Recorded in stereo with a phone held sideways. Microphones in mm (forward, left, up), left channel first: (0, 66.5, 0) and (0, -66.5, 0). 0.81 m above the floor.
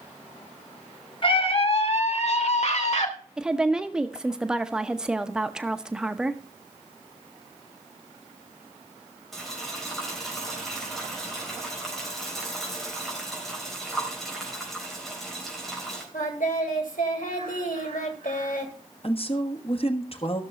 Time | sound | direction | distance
1.2 | a scream | 40° left (ahead or behind) | 1.3 m
3.4 | a woman speaking | 5° right (ahead or behind) | 0.8 m
9.3 | boiling | centre (ahead or behind) | 4 m
16.1 | singing | 85° left | 2.0 m
19.0 | a woman speaking | 45° left (ahead or behind) | 1.3 m